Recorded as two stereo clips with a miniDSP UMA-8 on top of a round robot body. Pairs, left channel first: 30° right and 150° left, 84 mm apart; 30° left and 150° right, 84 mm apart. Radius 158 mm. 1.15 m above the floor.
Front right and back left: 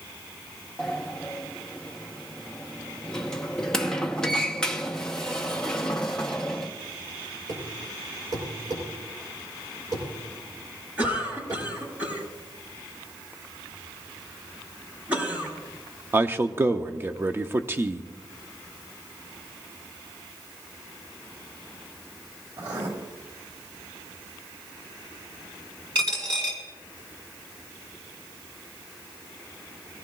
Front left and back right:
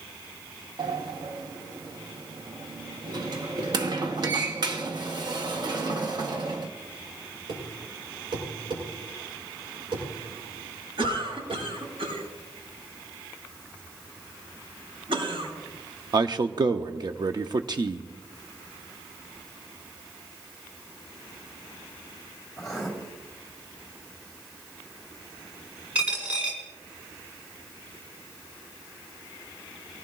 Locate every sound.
0.8 s a sliding door: 110° right, 0.9 m
7.5 s a thud: 165° right, 6.5 m
11.0 s a cough: 140° right, 7.5 m
16.1 s a man speaking: 155° right, 0.7 m
22.6 s writing: 115° left, 6 m
25.9 s a dropped coin: 135° left, 5 m